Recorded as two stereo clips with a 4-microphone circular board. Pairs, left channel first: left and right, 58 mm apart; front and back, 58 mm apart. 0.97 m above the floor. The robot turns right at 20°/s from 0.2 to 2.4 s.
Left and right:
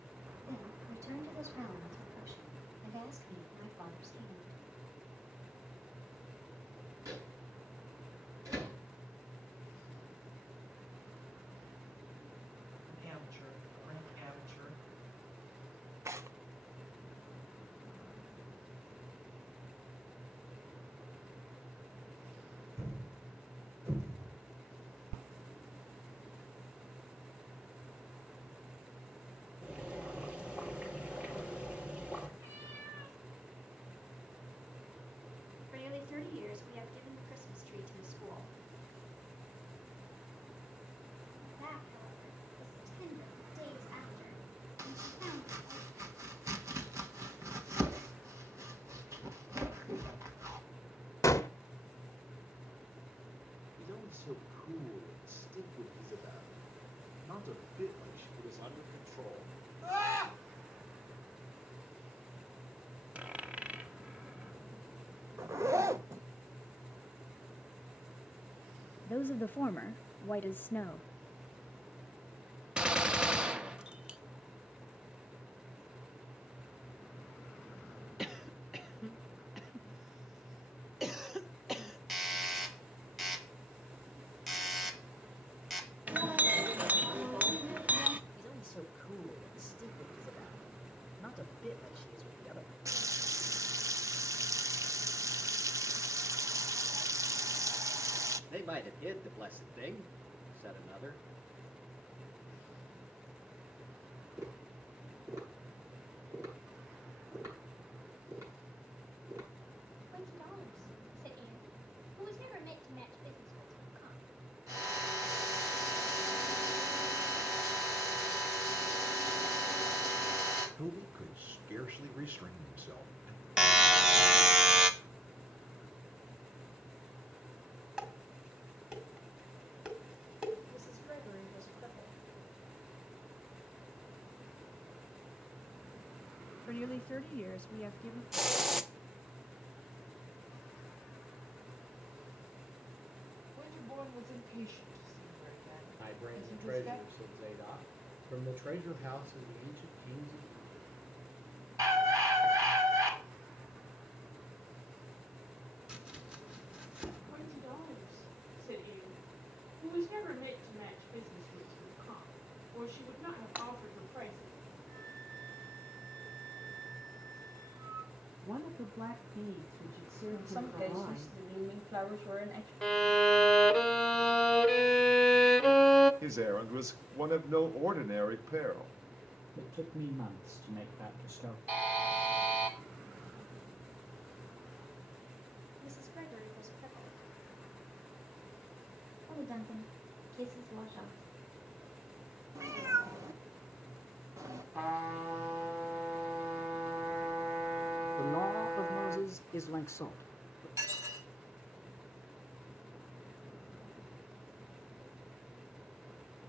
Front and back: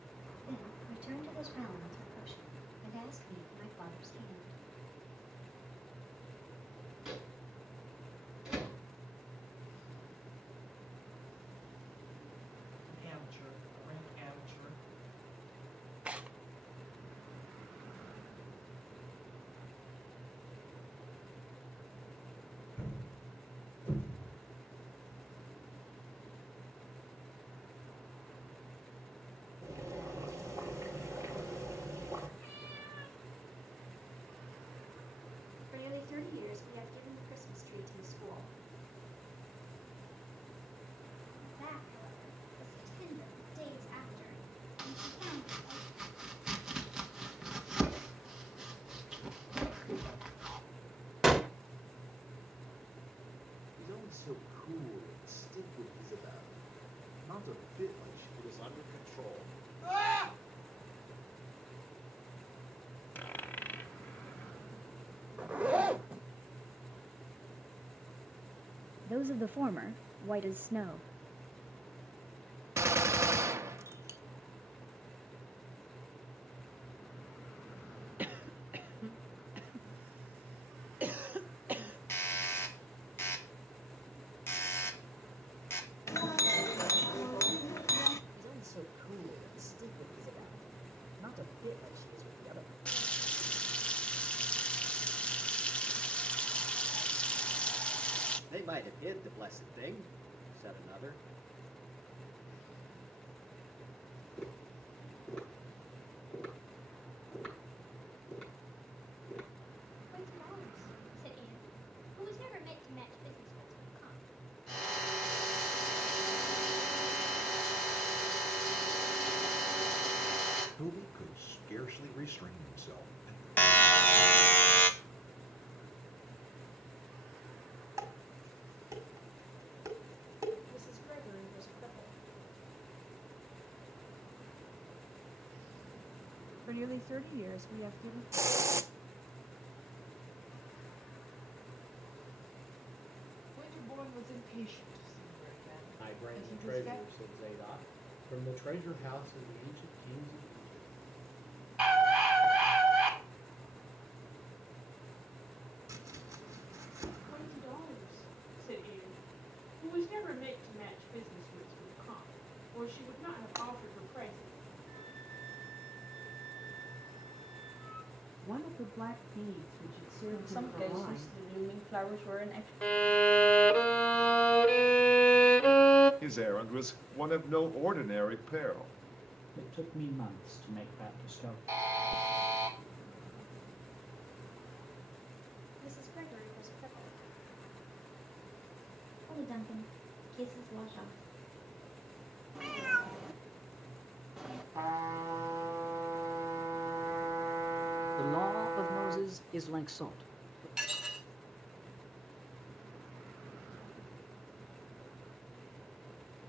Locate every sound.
0.5 s a woman speaking: 120° right, 6 m; by 4.6 s 80° right, 6 m
7.0 s a microwave: 100° right, 6 m
12.9 s a man speaking: 100° right, 6.5 m
16.1 s tearing paper: 115° right, 0.5 m
22.8 s a thud: 60° right, 3 m
29.6 s boiling: 155° right, 4.5 m
32.4 s a cat meowing: 65° right, 7 m
35.7 s a woman speaking: 155° right, 3.5 m
41.4 s a woman speaking: 85° right, 7.5 m
44.8 s chopping: 100° right, 1.5 m
51.2 s a gunshot: 95° left, 0.8 m
53.8 s a man speaking: 135° right, 2.5 m
58.4 s a man speaking: 75° right, 3 m
59.8 s a scream: 70° right, 6.5 m
63.1 s a dropped coin: 35° right, 1.0 m
65.4 s a zipper: 115° right, 0.6 m
69.1 s a woman speaking: 135° left, 0.6 m
72.8 s a gunshot: 160° right, 0.6 m
78.2 s a cough: 165° right, 0.7 m
82.1 s a doorbell: 5° right, 1.3 m
86.1 s a clink: 30° right, 0.7 m
88.4 s a man speaking: 170° right, 1.2 m
92.8 s a running tap: 70° right, 0.5 m
98.5 s a man speaking: 140° right, 1.7 m
104.4 s tapping: 80° right, 6.5 m
110.1 s a woman speaking: 90° right, 6.5 m
114.7 s a drill: 80° right, 5.5 m
120.8 s a man speaking: 35° right, 2.5 m
123.6 s a buzzer: 25° right, 1.0 m
128.0 s dishes clattering: 160° right, 2 m
130.7 s a woman speaking: 105° right, 5 m
136.7 s a woman speaking: 155° left, 0.9 m
138.3 s a hiss: 170° right, 0.6 m
143.6 s a woman speaking: 90° right, 4.5 m
146.0 s a man speaking: 40° right, 3 m
151.8 s a scream: 110° right, 5.5 m
155.9 s chopping: 160° right, 1.3 m
157.3 s a woman speaking: 70° right, 5 m
163.6 s breaking glass: 150° right, 1.6 m
164.9 s a flute: 90° right, 6 m
168.4 s a woman speaking: 110° right, 1.8 m
170.3 s a woman speaking: 90° right, 5 m
172.8 s a violin: 20° left, 0.7 m
176.2 s a man speaking: 75° right, 1.4 m
179.6 s a man speaking: 75° right, 2.0 m
181.7 s a buzzer: 140° right, 2.5 m
185.8 s a woman speaking: 115° right, 3 m
189.3 s a woman speaking: 90° right, 4 m
192.6 s a cat meowing: 100° right, 1.2 m
194.7 s a trumpet: 140° right, 3 m
198.2 s a man speaking: 85° left, 0.9 m
200.8 s dishes clattering: 100° right, 1.1 m